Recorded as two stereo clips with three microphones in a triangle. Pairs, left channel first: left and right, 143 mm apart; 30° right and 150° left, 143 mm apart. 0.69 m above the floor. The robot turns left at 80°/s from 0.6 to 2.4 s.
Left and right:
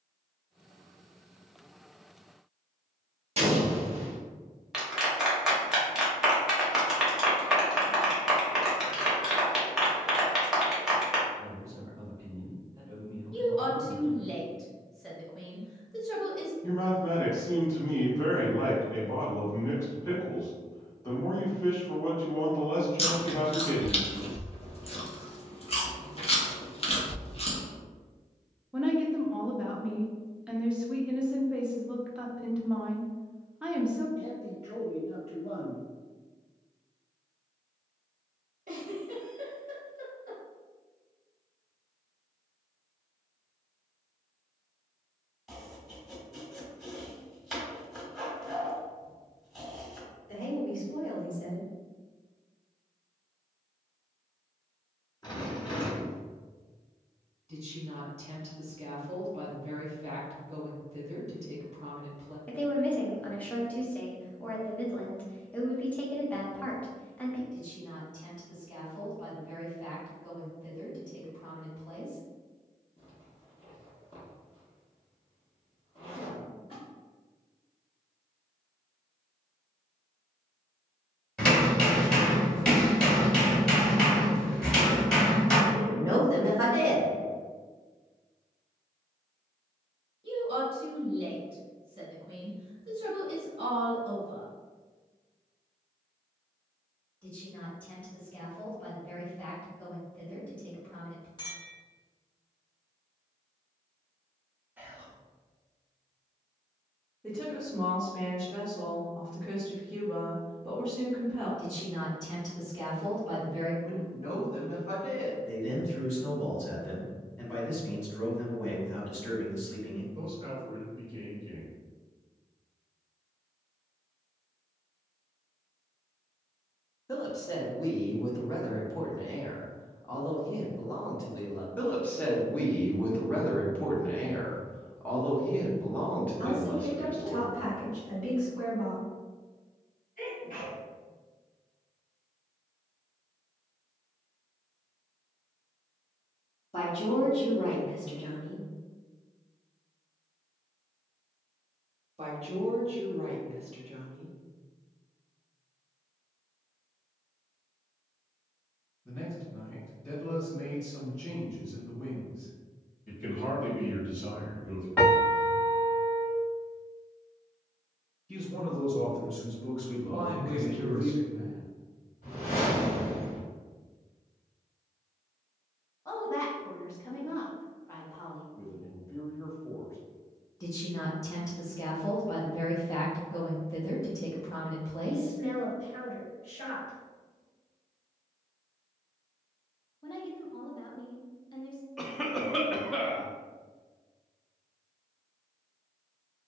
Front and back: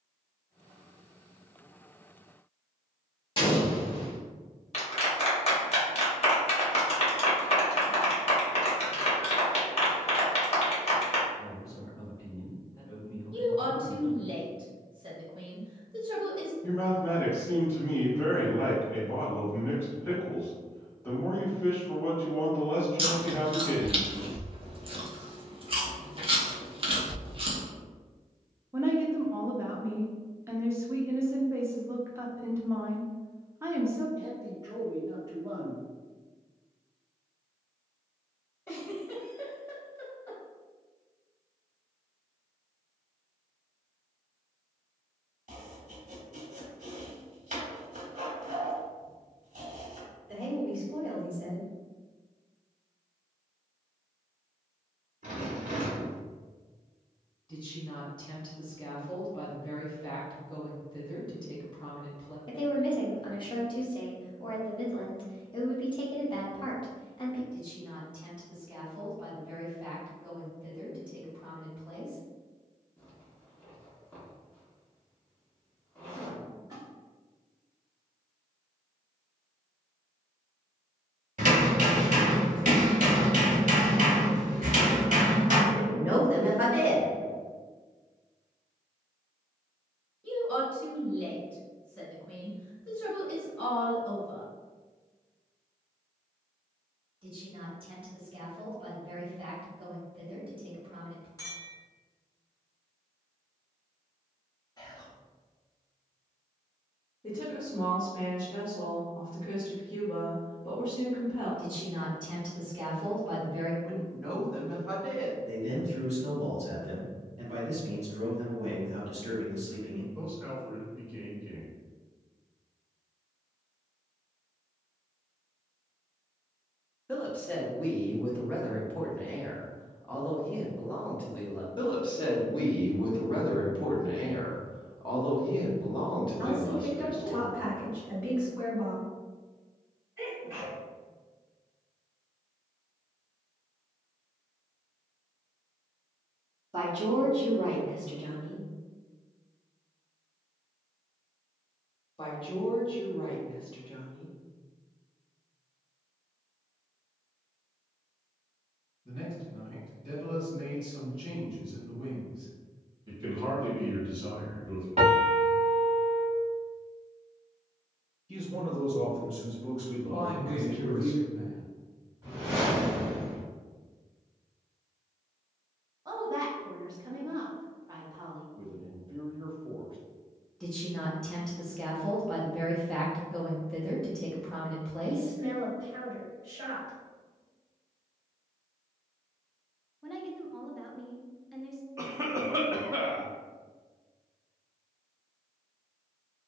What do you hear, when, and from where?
3.4 s an explosion: 70° right, 0.8 m
4.7 s a clap: 5° right, 0.9 m
11.4 s a man speaking: 55° right, 1.0 m
13.3 s a woman speaking: 175° left, 0.9 m
16.6 s a man speaking: 35° left, 1.2 m
23.0 s chewing: 115° left, 0.5 m
28.7 s a woman speaking: 165° right, 0.5 m
34.2 s a man speaking: 95° left, 1.6 m
38.7 s a giggle: 105° right, 0.7 m
45.5 s chopping: straight behind, 0.8 m
50.3 s a woman speaking: 70° left, 1.5 m
55.2 s a rattle: 150° left, 0.9 m
57.5 s a woman speaking: 75° right, 1.1 m
62.5 s a woman speaking: 10° left, 0.7 m
67.5 s a woman speaking: 70° left, 1.9 m
73.0 s a zipper: 50° left, 1.2 m
76.7 s a splash: 105° left, 1.1 m
81.4 s hammering: 175° left, 0.8 m
85.7 s a woman speaking: 140° right, 0.7 m
90.2 s a woman speaking: 105° right, 1.3 m
97.2 s a woman speaking: 165° left, 1.1 m
101.4 s a clink: 30° left, 1.3 m
104.8 s whispering: 25° right, 0.7 m
107.2 s a woman speaking: 5° left, 0.8 m
111.6 s a woman speaking: 130° left, 1.2 m
113.8 s a woman speaking: 65° left, 0.9 m
115.5 s a man speaking: 160° left, 1.4 m
120.1 s a man speaking: 130° right, 0.6 m
127.1 s a woman speaking: 40° left, 0.7 m
131.8 s a woman speaking: 15° left, 0.8 m
136.4 s a woman speaking: 75° left, 2.0 m
140.2 s a sneeze: 80° left, 1.5 m
146.7 s a woman speaking: 105° left, 1.0 m
152.2 s a woman speaking: 70° right, 0.8 m
159.1 s a man speaking: 20° left, 1.9 m
163.1 s a man speaking: 95° left, 1.4 m
165.0 s a piano: 165° left, 1.0 m
168.3 s a man speaking: 15° left, 1.6 m
170.1 s a woman speaking: 15° right, 0.6 m
172.2 s a whoosh: 80° left, 1.6 m
176.1 s a woman speaking: 130° left, 0.6 m
178.5 s a man speaking: 145° left, 0.6 m
180.6 s a woman speaking: 50° left, 0.5 m
185.1 s a woman speaking: 90° left, 1.4 m
190.0 s a woman speaking: 60° left, 0.5 m
192.0 s a cough: straight behind, 0.5 m